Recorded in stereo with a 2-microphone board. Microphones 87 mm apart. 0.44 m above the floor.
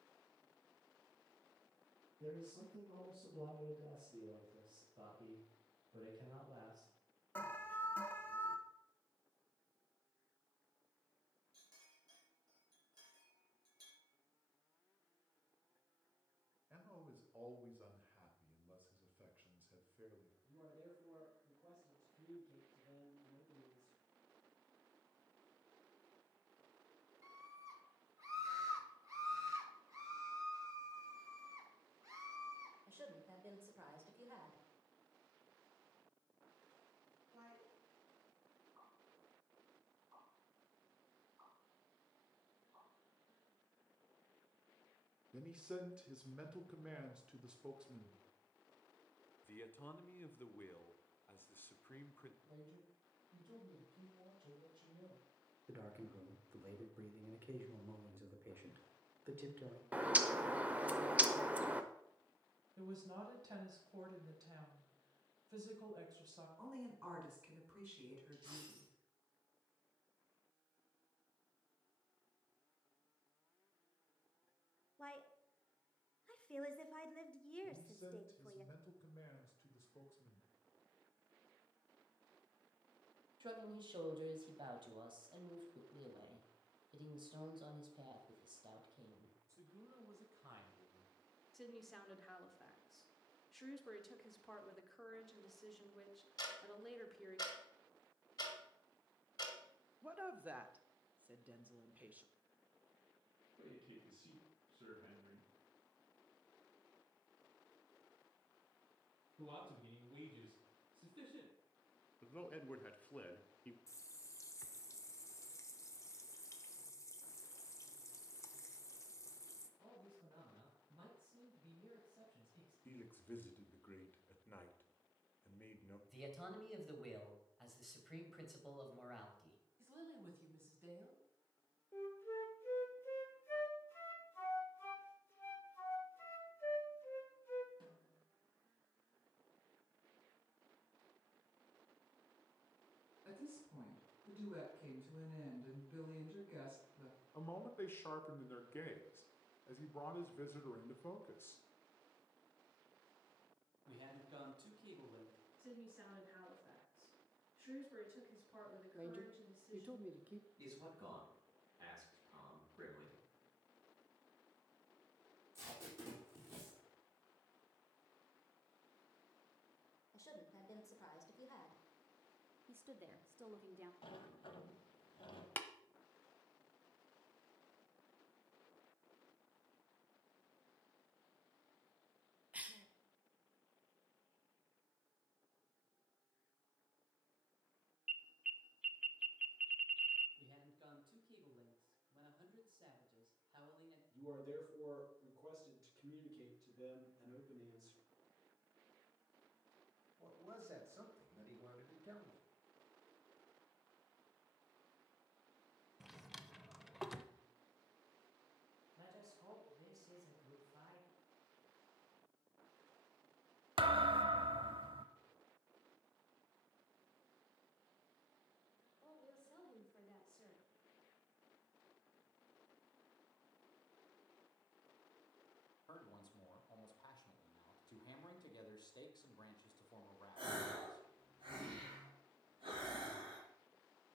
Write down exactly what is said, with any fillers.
There is something almost sublime and audacity about this, thought he, but it cannot last. Emo is always unhappy unless his affections have fairly. You are therefore requested to communicate to them in openings. I shouldn't have been surprised if you had. Why? Then he sent his mental commands to the spokesman. The autonomy of the will as the supreme prin- Major, you told me to keep watch and let you know. The darkened room, the labored breathing and occasional moans of the patient. The tiptoeing. There was not a tennis court in the town. Physical exercise. Only an artist can appreciate her beauty. Why, I feel as if I'd lived years to stay before you. He sent his mental commands to the spokesman. Shrugging his shoulders, he bowed to us and moved quickly away, hitting the stones on his path with his stout cane. Segura was a kind woman. Sidney sounded Halifax. Shrewsbury took his part with a courage and decision which, at a later period... What of that? Said Denzil impatiently. Pray take a seat, Sir Henry. Who ought to be getting wages sufficient. But though Edward had fled, he... All these phenomena might seem to be mere exceptions. Felix visited the great at night and made no... The autonomy of the will as the supreme principle of morality. Is Lily with you, Missus Dale? At this point, the duet came to an end, and Billy and her guest left. A moment they sharpened in their gaze, as he brought his visitor into focus. We hadn't gone to cable length. Sidney sounded Halifax. Shrewsbury took his part with a courage Ranger, and decision. You told me to keep... Is what gone? Asked Tom grimly. I shouldn't have been surprised if you had. He stood there, still looking down. We hadn't gone two cable lengths when a hundred savages, howling at... You are therefore requested to communicate to them an open answer. What was that something that he wanted to tell me? Let us hope this is a good fight. Oh, we'll sell him for that, sir. Heard once more, almost passionately now, to hammering together stakes and branches to form a raft.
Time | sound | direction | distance
2.2 | a man speaking | 65° right (ahead or behind) | 4 m
7.3 | an alarm | 20° left (ahead or behind) | 0.9 m
11.5 | a clink | 50° right (ahead or behind) | 5.5 m
16.7 | a man speaking | 20° right (ahead or behind) | 2 m
20.4 | a man speaking | 40° right (ahead or behind) | 3 m
27.2 | a scream | 40° right (ahead or behind) | 2.5 m
32.9 | a woman speaking | 25° right (ahead or behind) | 2 m
37.3 | a woman speaking | 35° right (ahead or behind) | 6.5 m
38.8 | a pop | 25° right (ahead or behind) | 6.5 m
45.3 | a man speaking | 10° right (ahead or behind) | 0.9 m
49.4 | a man speaking | 20° left (ahead or behind) | 0.8 m
52.5 | a man speaking | 60° right (ahead or behind) | 3 m
55.7 | a man speaking | 25° right (ahead or behind) | 1.6 m
59.9 | a bird | 15° right (ahead or behind) | 0.7 m
62.8 | a woman speaking | 45° right (ahead or behind) | 3.5 m
66.6 | a woman speaking | 25° right (ahead or behind) | 4.5 m
68.3 | a dropped coin | 65° right (ahead or behind) | 3.5 m
75.0 | a woman speaking | 10° left (ahead or behind) | 1.0 m
77.6 | a man speaking | 30° left (ahead or behind) | 1.4 m
83.4 | a woman speaking | 65° right (ahead or behind) | 2 m
89.5 | a man speaking | 35° right (ahead or behind) | 2 m
91.5 | a woman speaking | centre (ahead or behind) | 1.3 m
96.4 | ticking | 50° left (ahead or behind) | 2.5 m
100.0 | a woman speaking | 20° right (ahead or behind) | 0.8 m
103.6 | a man speaking | 75° right (ahead or behind) | 3.5 m
109.4 | a man speaking | 70° right (ahead or behind) | 5.5 m
112.2 | a man speaking | 15° left (ahead or behind) | 0.9 m
113.9 | a running tap | 35° left (ahead or behind) | 0.8 m
119.8 | a man speaking | 70° right (ahead or behind) | 5.5 m
122.8 | a man speaking | 20° left (ahead or behind) | 1.3 m
126.1 | a man speaking | centre (ahead or behind) | 2.5 m
129.8 | a woman speaking | 25° right (ahead or behind) | 3 m
131.9 | a flute | 25° left (ahead or behind) | 1.7 m
137.8 | a snare drum | 60° right (ahead or behind) | 6 m
143.2 | a woman speaking | 25° right (ahead or behind) | 4 m
147.3 | a man speaking | 25° left (ahead or behind) | 1.2 m
153.9 | a man speaking | 65° right (ahead or behind) | 2.5 m
155.6 | a woman speaking | 25° right (ahead or behind) | 6.5 m
158.9 | a man speaking | 20° right (ahead or behind) | 0.7 m
160.6 | a man speaking | 45° right (ahead or behind) | 4 m
165.6 | tape being pulled | 30° right (ahead or behind) | 4.5 m
170.1 | a woman speaking | 35° left (ahead or behind) | 1.6 m
172.7 | a woman speaking | 25° right (ahead or behind) | 0.9 m
174.0 | a sliding door | 80° left | 1.0 m
175.6 | tapping | 25° left (ahead or behind) | 0.7 m
182.5 | a cough | 15° right (ahead or behind) | 1.1 m
188.1 | an alarm | 10° right (ahead or behind) | 0.6 m
190.4 | a man speaking | 70° right (ahead or behind) | 2.5 m
194.1 | a man speaking | 40° right (ahead or behind) | 6.5 m
200.2 | a man speaking | 30° right (ahead or behind) | 3 m
206.0 | a drawer | 5° right (ahead or behind) | 0.5 m
209.0 | a man speaking | 45° right (ahead or behind) | 2.5 m
213.8 | a thud | 80° right | 0.7 m
219.0 | a woman speaking | 10° left (ahead or behind) | 2.5 m
225.9 | a man speaking | 55° left (ahead or behind) | 1.4 m
230.4 | a gasp | 70° right (ahead or behind) | 4.5 m